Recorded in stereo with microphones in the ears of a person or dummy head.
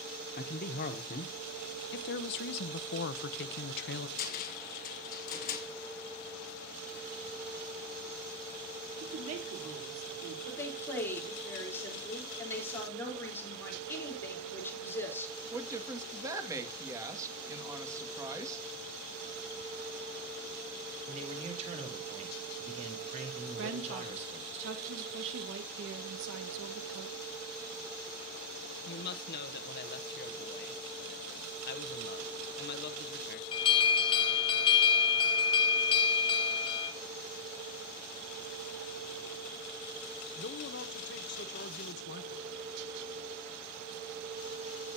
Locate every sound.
0.4 s a man speaking: 45° left (ahead or behind), 1.0 m
1.9 s a woman speaking: 60° left (ahead or behind), 0.8 m
4.2 s a cupboard door: 45° left (ahead or behind), 2 m
9.0 s a woman speaking: 80° right, 3.5 m
10.4 s a woman speaking: 15° left (ahead or behind), 4 m
15.5 s a woman speaking: 15° right (ahead or behind), 2 m
21.1 s a man speaking: 35° right (ahead or behind), 3.5 m
23.6 s a woman speaking: 75° right (ahead or behind), 1.9 m
28.9 s a woman speaking: 55° left (ahead or behind), 1.0 m
33.5 s an alarm: 30° left (ahead or behind), 1.6 m
40.4 s a man speaking: 55° left (ahead or behind), 1.1 m